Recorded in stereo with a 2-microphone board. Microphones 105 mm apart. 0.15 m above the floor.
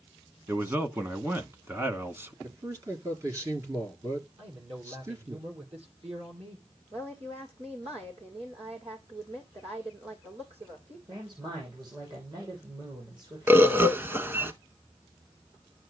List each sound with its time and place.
0.5 s a man speaking: 20° right (ahead or behind), 1.1 m
2.4 s a man speaking: 30° right (ahead or behind), 2 m
4.4 s a man speaking: 65° right (ahead or behind), 4.5 m
6.9 s a woman speaking: 70° right (ahead or behind), 8 m
11.1 s a man speaking: 40° right (ahead or behind), 6.5 m
13.5 s a bird: 20° right (ahead or behind), 0.9 m